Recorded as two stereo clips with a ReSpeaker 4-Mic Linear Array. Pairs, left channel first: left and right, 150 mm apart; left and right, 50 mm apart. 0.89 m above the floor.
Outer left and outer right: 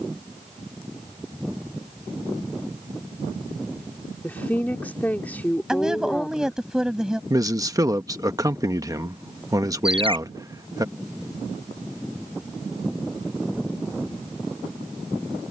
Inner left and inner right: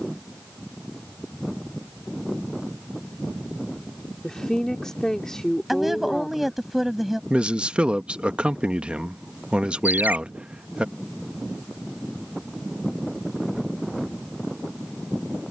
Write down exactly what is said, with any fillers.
The Phoenix thanks you. I live only at the foot of the hill. Missus Phillips accompanied him on his way out.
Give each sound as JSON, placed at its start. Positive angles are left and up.
{"t": 4.2, "sound": "a woman speaking", "side_deg": 10}
{"t": 5.7, "sound": "a woman speaking", "side_deg": -5}
{"t": 7.3, "sound": "a man speaking", "side_deg": -20}
{"t": 9.8, "sound": "a ringtone", "side_deg": -35}